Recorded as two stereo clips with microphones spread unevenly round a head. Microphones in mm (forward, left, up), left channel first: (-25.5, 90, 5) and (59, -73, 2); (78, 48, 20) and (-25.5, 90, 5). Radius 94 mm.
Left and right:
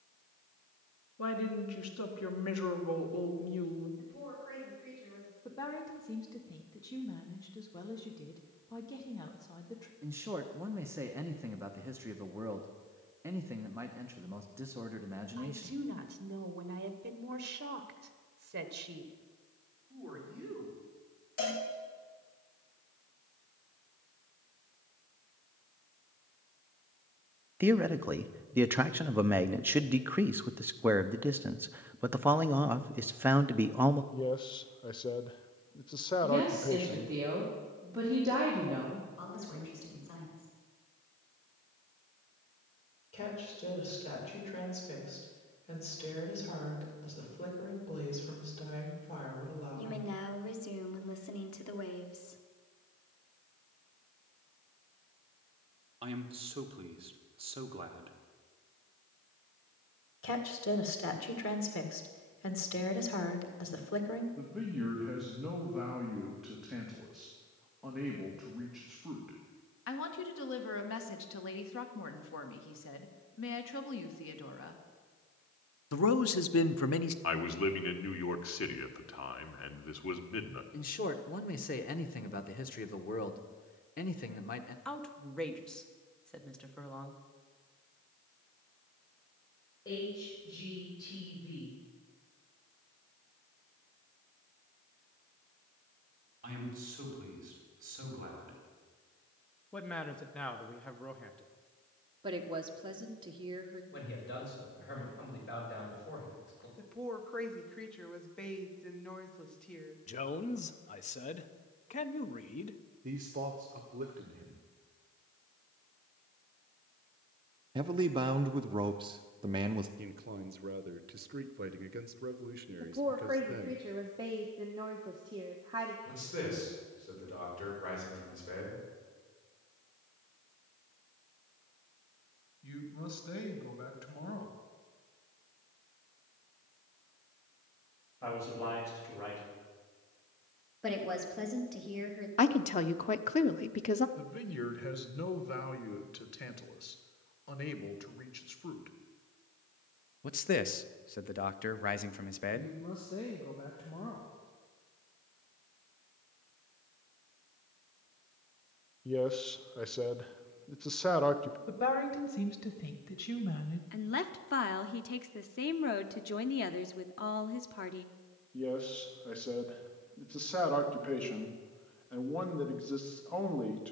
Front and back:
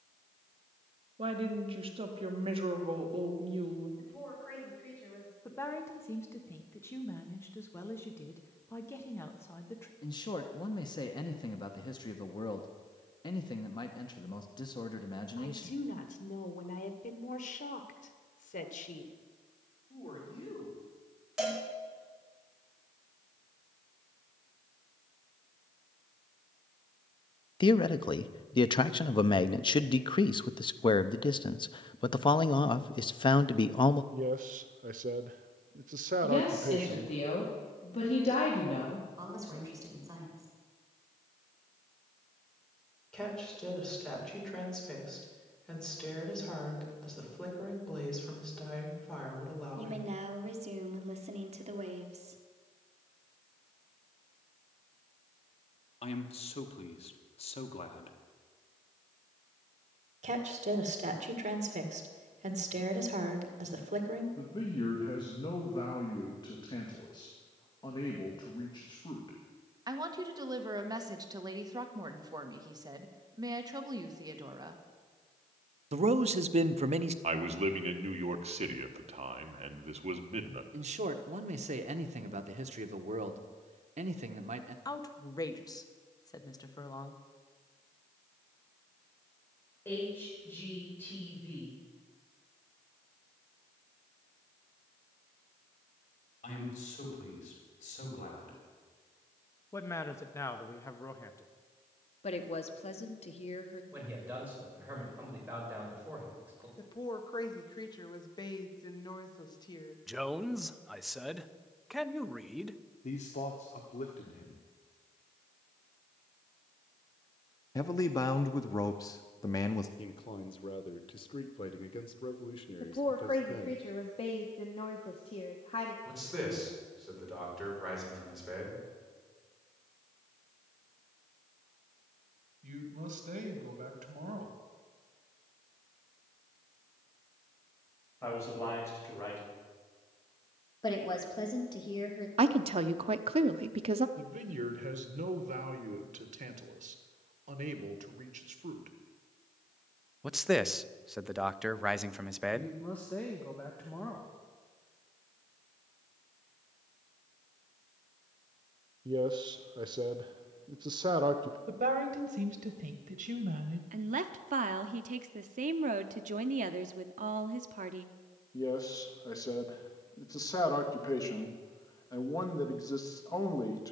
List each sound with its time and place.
1.2 s a woman speaking: 120° left, 2 m
4.0 s a woman speaking: 50° left, 7.5 m
5.5 s a woman speaking: 45° left, 1.4 m
10.0 s a man speaking: 10° left, 1.0 m
15.4 s a woman speaking: 25° right, 1.4 m
19.9 s a man speaking: 20° left, 5 m
21.4 s a cowbell: 75° left, 8 m
27.6 s a man speaking: 15° left, 0.6 m
34.1 s a man speaking: 175° right, 0.6 m
36.2 s a woman speaking: 10° left, 2 m
39.2 s a woman speaking: 95° left, 6 m
43.1 s a woman speaking: 60° left, 6 m
49.8 s a woman speaking: 135° left, 1.7 m
56.0 s a man speaking: 5° right, 1.4 m
60.2 s a woman speaking: 145° left, 2 m
64.4 s a man speaking: 25° left, 2 m
69.9 s a woman speaking: 100° left, 1.8 m
75.9 s a man speaking: 130° left, 0.8 m
77.2 s a man speaking: 130° left, 1.3 m
80.7 s a man speaking: 155° left, 1.0 m
84.8 s a woman speaking: 30° left, 1.2 m
89.8 s a woman speaking: 45° left, 6.5 m
96.4 s a man speaking: 15° right, 4.5 m
99.7 s a man speaking: 35° left, 0.8 m
102.2 s a woman speaking: 5° left, 1.5 m
103.9 s a man speaking: 85° left, 6.5 m
106.8 s a woman speaking: 30° left, 1.8 m
110.1 s a man speaking: 65° left, 0.9 m
113.0 s a man speaking: 15° right, 1.4 m
117.8 s a man speaking: 15° right, 0.5 m
120.0 s a man speaking: 45° right, 0.8 m
122.8 s a woman speaking: 5° left, 1.2 m
126.0 s a man speaking: 70° left, 6.5 m
132.6 s a man speaking: 155° left, 2.5 m
138.2 s a man speaking: 45° left, 8 m
140.8 s a woman speaking: 30° left, 3 m
142.4 s a woman speaking: 155° left, 0.6 m
144.2 s a man speaking: 155° left, 1.3 m
150.2 s a man speaking: 70° left, 0.6 m
152.5 s a man speaking: 55° left, 1.8 m
159.1 s a man speaking: 160° right, 0.6 m
161.7 s a woman speaking: 160° left, 1.6 m
163.9 s a woman speaking: 160° left, 0.6 m
168.5 s a man speaking: 35° left, 2 m